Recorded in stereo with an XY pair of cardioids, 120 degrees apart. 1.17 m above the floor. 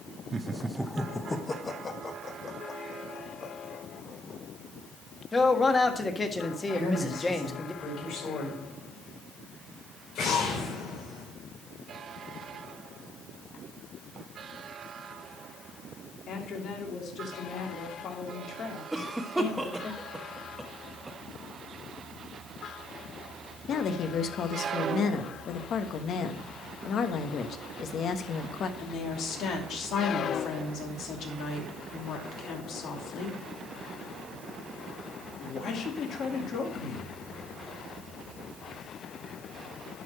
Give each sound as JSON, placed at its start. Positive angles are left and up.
{"t": 0.3, "sound": "laughter", "azimuth_deg": -35, "distance_m": 0.8}
{"t": 5.3, "sound": "a man speaking", "azimuth_deg": 20, "distance_m": 1.6}
{"t": 6.7, "sound": "a woman speaking", "azimuth_deg": 55, "distance_m": 5.0}
{"t": 10.2, "sound": "an explosion", "azimuth_deg": 65, "distance_m": 3.5}
{"t": 16.3, "sound": "a woman speaking", "azimuth_deg": 55, "distance_m": 2.0}
{"t": 18.9, "sound": "a cough", "azimuth_deg": -10, "distance_m": 1.1}
{"t": 23.7, "sound": "a woman speaking", "azimuth_deg": 50, "distance_m": 1.3}
{"t": 28.8, "sound": "a woman speaking", "azimuth_deg": 65, "distance_m": 3.0}
{"t": 35.4, "sound": "a man speaking", "azimuth_deg": 55, "distance_m": 2.5}